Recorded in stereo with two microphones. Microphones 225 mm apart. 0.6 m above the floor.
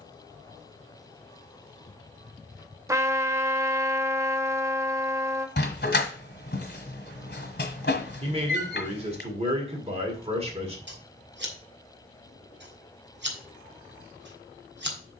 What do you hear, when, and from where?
2.9 s a trumpet: 15° right (ahead or behind), 0.7 m
5.6 s a dog barking: 50° left (ahead or behind), 1.3 m
8.2 s a man speaking: 25° right (ahead or behind), 2 m
10.9 s scissors: 55° right (ahead or behind), 1.7 m